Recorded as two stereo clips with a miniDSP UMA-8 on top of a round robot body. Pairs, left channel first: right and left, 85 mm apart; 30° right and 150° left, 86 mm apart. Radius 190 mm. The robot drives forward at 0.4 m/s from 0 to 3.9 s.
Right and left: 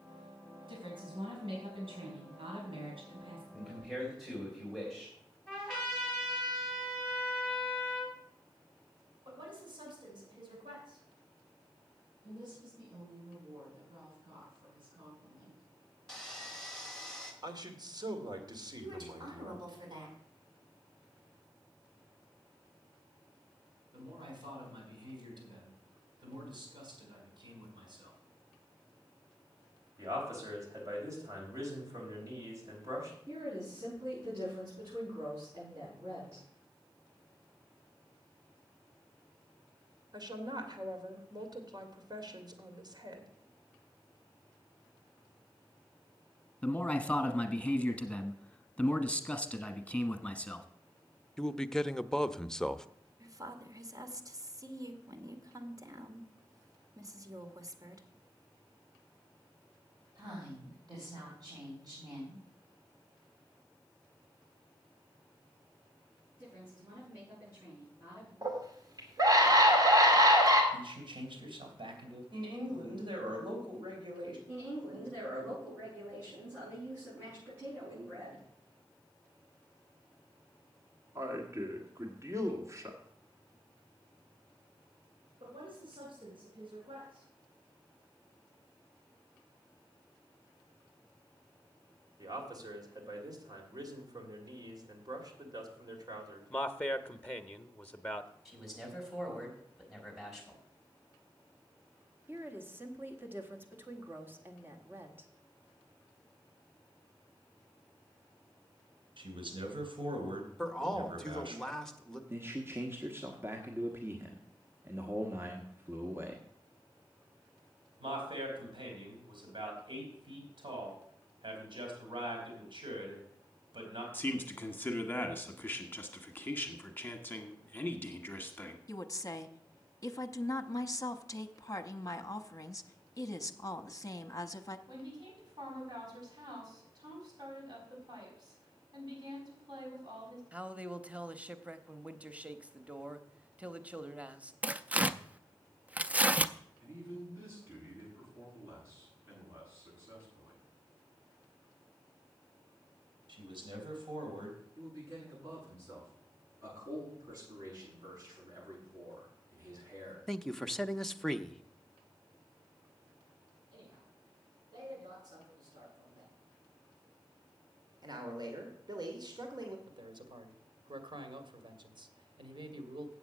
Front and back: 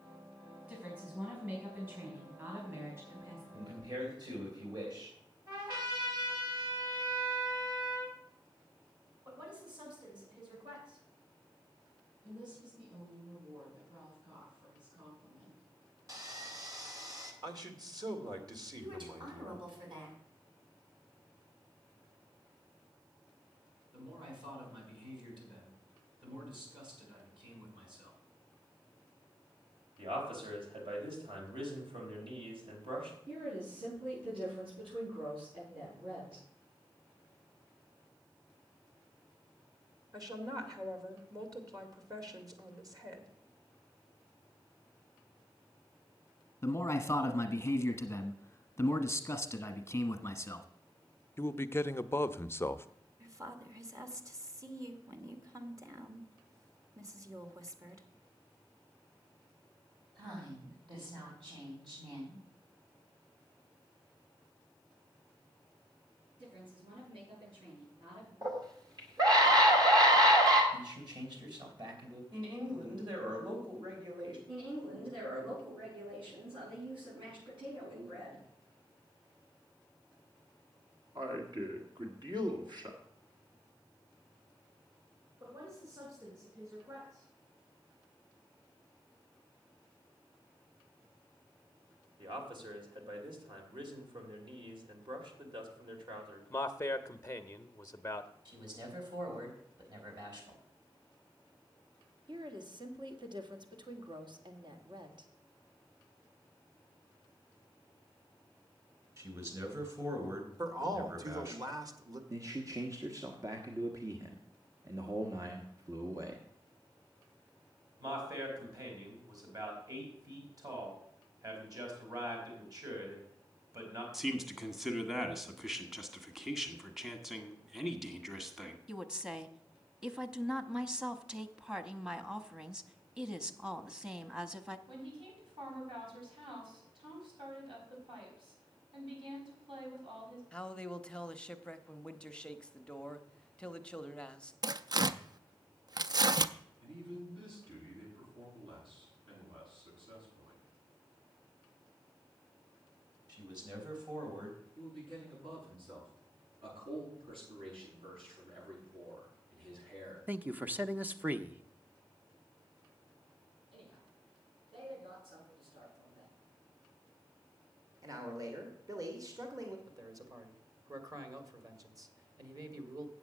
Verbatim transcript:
Difference is one of makeup and training, not of marriage compensation. And compare the two if you wish. But what is the substance of his request? And this was the only reward that Ralph got for his compliment. I should so like to see her, my dear. You are too honorable for that. The more I thought of my behavior to them, the more disgusted I became with myself. The officers had by this time risen from their knees and brushed. Here it is simply the difference between gross and net rent. I shall not, however, multiply professions on this head. The more I thought of my behavior to them, the more disgusted I became with myself. He will be getting above himself. Your father has asked to see you when you come down, Missus Yule whispered. Time does not change, Nin. Difference is one of makeup and training, not of... And she changed herself back into... In England, there are local regulations. In England, there are local regulations on the use of mashed potato in bread. I did a good deal of shopping. But what is the substance of his request? The officers had by this time risen from their knees and brushed the dust from their trousers. My fair companion was about... She was never forward, but never bashful. Here it is simply the difference between gross and net rent. She was never forward, for all to the last. Then she changed herself back into a peahen, and the whole nine flew away. My fair companion was about eight feet tall, having just arrived at maturity, but not... Seems to consider that a sufficient justification for chancing any dangerous thing. You would say, if I do not myself take part in my offerings, it is all the same as if I... When he came to Farmer Bowser's house, Tom started up the pipes and began to play with all his... How they will tell the shipwreck when winter shakes the door, till the children ask. And even this duty they perform less and less successfully. She was never forward. He will be getting above himself. A cold perspiration burst from every pore in his hair. Thank you for setting us free. Anyhow, they had got something to start from then. An hour later, Billy, struggling with... But there is a party who are crying out for vengeance, and he may be ruled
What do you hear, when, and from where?
0.7 s a woman speaking: 85° left, 4.5 m; by 3.4 s 95° left, 4.5 m
3.5 s a man speaking: straight behind, 3.5 m
5.5 s a trumpet: 175° right, 4.5 m
9.2 s a woman speaking: 120° left, 6.5 m
12.2 s a woman speaking: 120° left, 6 m
16.1 s sawing: 170° right, 2.5 m
17.4 s a man speaking: 120° left, 2 m
18.8 s a woman speaking: 125° left, 5.5 m
23.9 s a man speaking: 125° left, 5 m
30.0 s a man speaking: 145° left, 4.5 m
33.3 s a woman speaking: 145° left, 6 m
40.1 s a woman speaking: 115° left, 2.5 m
46.6 s a man speaking: 30° right, 1.4 m
51.4 s a man speaking: 10° right, 0.7 m
53.2 s a woman speaking: 120° left, 1.8 m
60.1 s a woman speaking: 135° left, 3.5 m
66.4 s a woman speaking: 155° left, 6.5 m
68.4 s a scream: 125° left, 2 m
70.7 s a man speaking: 115° left, 3.5 m
72.3 s a woman speaking: 120° left, 5 m
74.5 s a woman speaking: 155° left, 7 m
81.2 s a man speaking: 140° left, 2 m
85.4 s a woman speaking: 100° left, 3.5 m
92.2 s a man speaking: 130° left, 3 m
96.5 s a man speaking: 40° right, 0.9 m
98.5 s a man speaking: straight behind, 4.5 m
102.3 s a woman speaking: 155° left, 1.9 m
109.2 s a man speaking: 100° left, 3.5 m
110.6 s a man speaking: 175° right, 1.6 m
112.3 s a man speaking: 140° left, 1.4 m
118.0 s a man speaking: 105° left, 3 m
124.1 s a man speaking: 125° right, 1.5 m
128.9 s a woman speaking: 130° right, 1.0 m
134.9 s a woman speaking: 135° left, 5.5 m
140.5 s a man speaking: 35° left, 1.0 m
144.6 s tearing paper: 160° left, 0.6 m
146.8 s a man speaking: 155° left, 7.5 m
153.3 s a man speaking: 115° left, 4.5 m
154.8 s a man speaking: 150° left, 8 m
156.6 s a man speaking: 145° left, 8 m
160.3 s a man speaking: 170° right, 0.8 m
163.7 s a man speaking: 135° left, 6.5 m
168.0 s a man speaking: 115° left, 1.8 m
169.9 s a man speaking: 105° left, 1.7 m